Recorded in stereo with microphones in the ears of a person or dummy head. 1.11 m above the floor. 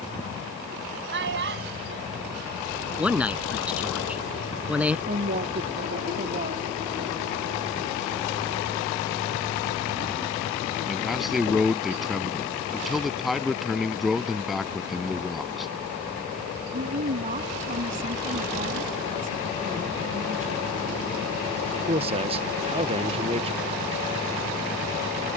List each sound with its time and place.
1.1 s a child speaking: 70° right (ahead or behind)
3.0 s a man speaking: 10° right (ahead or behind)
5.1 s a woman speaking: 40° right (ahead or behind)
10.9 s a man speaking: centre (ahead or behind)
16.7 s a woman speaking: 40° right (ahead or behind)
21.9 s a man speaking: 30° right (ahead or behind)